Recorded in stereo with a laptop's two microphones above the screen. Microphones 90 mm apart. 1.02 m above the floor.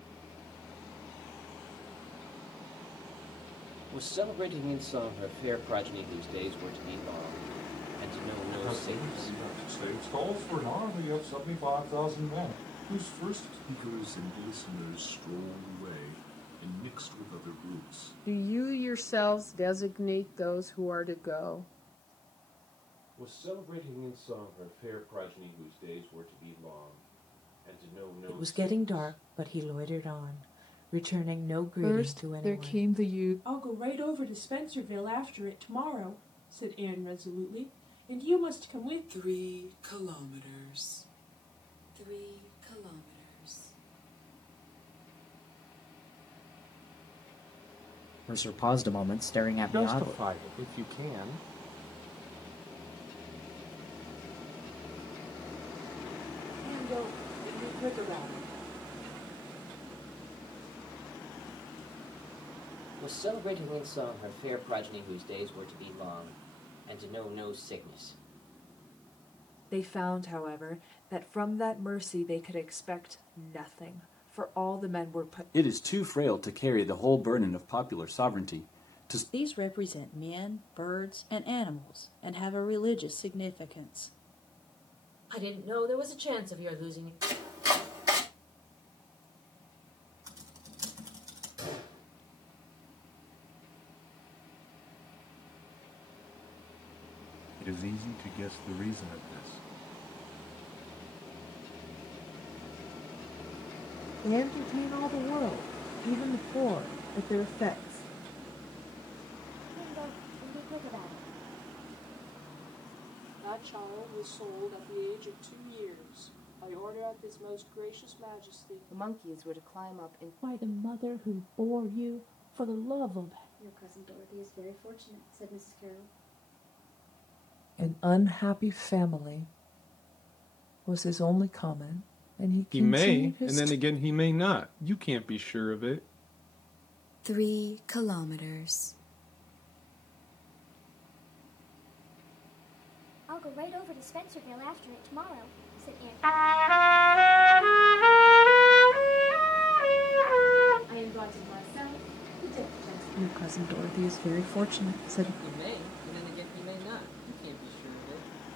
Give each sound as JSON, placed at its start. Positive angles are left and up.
{"t": 3.9, "sound": "a man speaking", "side_deg": -75, "distance_m": 1.6}
{"t": 8.5, "sound": "a man speaking", "side_deg": -75, "distance_m": 5.5}
{"t": 13.7, "sound": "a man speaking", "side_deg": -75, "distance_m": 9.0}
{"t": 18.3, "sound": "a woman speaking", "side_deg": 35, "distance_m": 0.6}
{"t": 23.2, "sound": "a man speaking", "side_deg": -60, "distance_m": 3.5}
{"t": 28.3, "sound": "a woman speaking", "side_deg": -50, "distance_m": 1.1}
{"t": 31.8, "sound": "a woman speaking", "side_deg": -10, "distance_m": 1.1}
{"t": 33.5, "sound": "a woman speaking", "side_deg": -75, "distance_m": 4.5}
{"t": 39.1, "sound": "a woman speaking", "side_deg": -80, "distance_m": 4.0}
{"t": 42.0, "sound": "a woman speaking", "side_deg": -80, "distance_m": 3.5}
{"t": 48.3, "sound": "a man speaking", "side_deg": 45, "distance_m": 0.6}
{"t": 49.7, "sound": "a man speaking", "side_deg": -45, "distance_m": 0.9}
{"t": 56.6, "sound": "a woman speaking", "side_deg": -40, "distance_m": 2.5}
{"t": 63.0, "sound": "a man speaking", "side_deg": -75, "distance_m": 3.0}
{"t": 69.7, "sound": "a woman speaking", "side_deg": -5, "distance_m": 1.6}
{"t": 75.5, "sound": "a man speaking", "side_deg": 40, "distance_m": 0.9}
{"t": 79.3, "sound": "a woman speaking", "side_deg": 70, "distance_m": 0.8}
{"t": 85.3, "sound": "a woman speaking", "side_deg": -85, "distance_m": 3.5}
{"t": 87.2, "sound": "chopping", "side_deg": -45, "distance_m": 2.5}
{"t": 90.3, "sound": "typing on a keyboard", "side_deg": -40, "distance_m": 3.0}
{"t": 91.6, "sound": "a gunshot", "side_deg": -50, "distance_m": 5.5}
{"t": 97.6, "sound": "a man speaking", "side_deg": 15, "distance_m": 1.4}
{"t": 104.2, "sound": "a woman speaking", "side_deg": 45, "distance_m": 0.7}
{"t": 109.8, "sound": "a woman speaking", "side_deg": -65, "distance_m": 2.0}
{"t": 113.4, "sound": "a woman speaking", "side_deg": -65, "distance_m": 2.5}
{"t": 118.9, "sound": "a woman speaking", "side_deg": -25, "distance_m": 1.4}
{"t": 120.4, "sound": "a woman speaking", "side_deg": -50, "distance_m": 0.6}
{"t": 123.6, "sound": "a woman speaking", "side_deg": -45, "distance_m": 2.5}
{"t": 127.8, "sound": "a woman speaking", "side_deg": 35, "distance_m": 1.0}
{"t": 132.7, "sound": "a man speaking", "side_deg": 10, "distance_m": 0.8}
{"t": 137.2, "sound": "a woman speaking", "side_deg": 35, "distance_m": 0.5}
{"t": 143.3, "sound": "a woman speaking", "side_deg": -45, "distance_m": 2.5}
{"t": 146.2, "sound": "a trumpet", "side_deg": 5, "distance_m": 0.9}
{"t": 150.9, "sound": "a woman speaking", "side_deg": -35, "distance_m": 3.0}
{"t": 153.2, "sound": "a woman speaking", "side_deg": -30, "distance_m": 0.9}
{"t": 155.4, "sound": "a man speaking", "side_deg": -50, "distance_m": 1.7}